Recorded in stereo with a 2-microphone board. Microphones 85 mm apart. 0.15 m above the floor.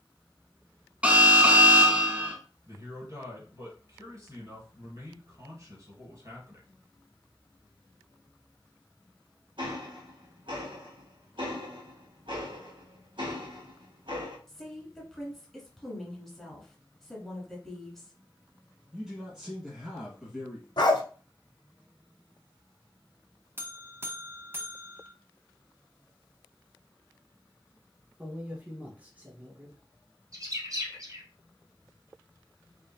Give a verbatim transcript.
The hero died, but curiously enough, remained conscious of what was happening. "See, the prince is pluming himself," said one of the thieves. "You do not seem to have a very..." "Only a few months," said Mildred.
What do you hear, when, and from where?
1.0 s an alarm: 15° right (ahead or behind), 0.9 m
2.7 s a man speaking: 40° right (ahead or behind), 2.5 m
9.6 s ticking: 70° right (ahead or behind), 1.5 m
14.5 s a woman speaking: 5° left (ahead or behind), 1.4 m
18.9 s a man speaking: 10° right (ahead or behind), 1.5 m
20.8 s a dog barking: 60° left (ahead or behind), 0.7 m
23.6 s a buzzer: 30° right (ahead or behind), 0.5 m
28.2 s a man speaking: 20° right (ahead or behind), 1.2 m
30.3 s a bird: 45° right (ahead or behind), 3 m